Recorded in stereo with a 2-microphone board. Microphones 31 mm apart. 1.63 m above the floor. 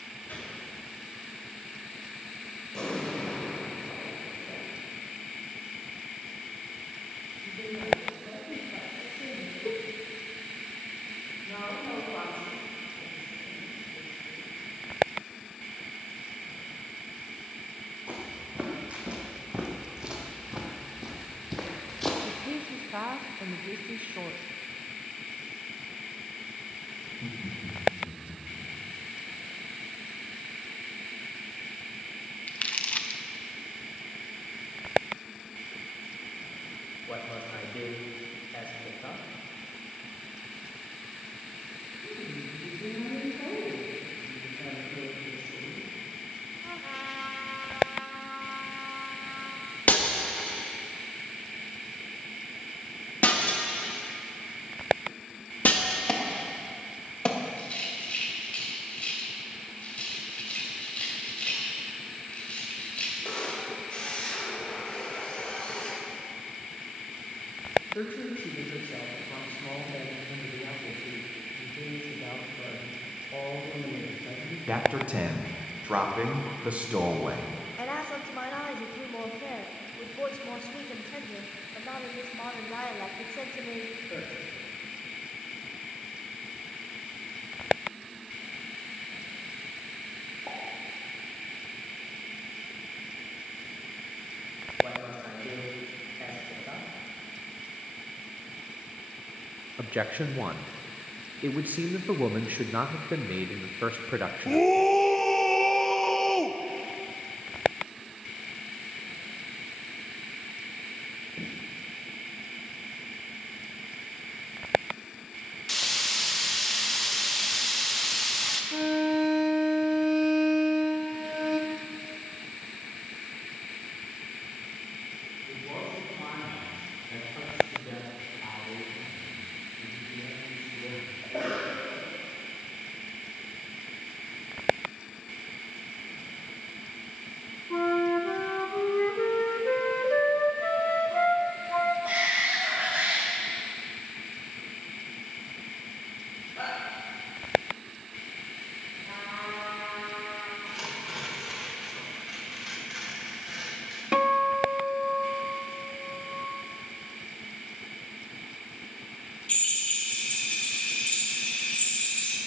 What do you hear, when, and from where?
0.3 s a gunshot: 85° left, 3.5 m
2.7 s an explosion: 25° left (ahead or behind), 3 m
7.4 s a woman speaking: 50° right (ahead or behind), 3 m
9.7 s a cowbell: 60° left (ahead or behind), 1.1 m
11.4 s a woman speaking: 70° left (ahead or behind), 5 m
18.1 s footsteps: 55° right (ahead or behind), 3.5 m; by 22.1 s 10° left (ahead or behind), 2 m
22.2 s a woman speaking: 55° right (ahead or behind), 0.7 m
27.0 s laughter: 50° left (ahead or behind), 2 m
32.5 s crumpling: 50° left (ahead or behind), 0.8 m
37.1 s a man speaking: 75° left (ahead or behind), 2 m
42.0 s a woman speaking: 60° left (ahead or behind), 3.5 m
46.6 s a trumpet: 5° right (ahead or behind), 0.9 m
49.9 s breaking glass: 55° left (ahead or behind), 1.5 m
56.1 s an alarm: 35° left (ahead or behind), 1.4 m
57.6 s a rattle: 40° left (ahead or behind), 3 m
63.2 s a camera shutter: 35° left (ahead or behind), 2.5 m
68.0 s a woman speaking: 85° left, 2 m
74.7 s a man speaking: 50° right (ahead or behind), 1.5 m
77.8 s a woman speaking: 35° left (ahead or behind), 1.1 m
84.1 s a man speaking: 55° left (ahead or behind), 2.5 m
90.5 s a pop: 15° left (ahead or behind), 3 m
94.8 s a man speaking: 80° right, 2.5 m
99.8 s a man speaking: 65° right (ahead or behind), 0.6 m
104.5 s a scream: 10° left (ahead or behind), 0.6 m
111.4 s footsteps: 75° left (ahead or behind), 5.5 m
115.7 s frying: 5° left (ahead or behind), 1.1 m
118.7 s a violin: 15° right (ahead or behind), 1.1 m
125.5 s a man speaking: 70° left (ahead or behind), 4.5 m
131.2 s a cough: 5° right (ahead or behind), 1.6 m
137.7 s a flute: 70° left (ahead or behind), 1.1 m
142.1 s a shout: 65° right (ahead or behind), 1.2 m
146.6 s a shout: 70° left (ahead or behind), 5 m
149.0 s a trumpet: 40° right (ahead or behind), 6 m
150.7 s tearing paper: 10° right (ahead or behind), 1.9 m
154.1 s a guitar: 30° right (ahead or behind), 0.6 m
159.5 s a drill: 45° left (ahead or behind), 1.8 m